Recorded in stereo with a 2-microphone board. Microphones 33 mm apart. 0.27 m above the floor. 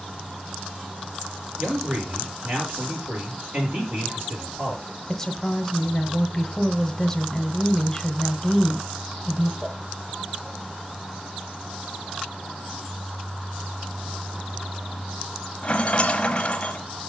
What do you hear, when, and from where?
1.6 s a man speaking: 65° right (ahead or behind), 6 m
5.1 s a woman speaking: 15° left (ahead or behind), 1.3 m
9.6 s a pop: 40° right (ahead or behind), 2.5 m
15.6 s a rattle: 30° left (ahead or behind), 1.4 m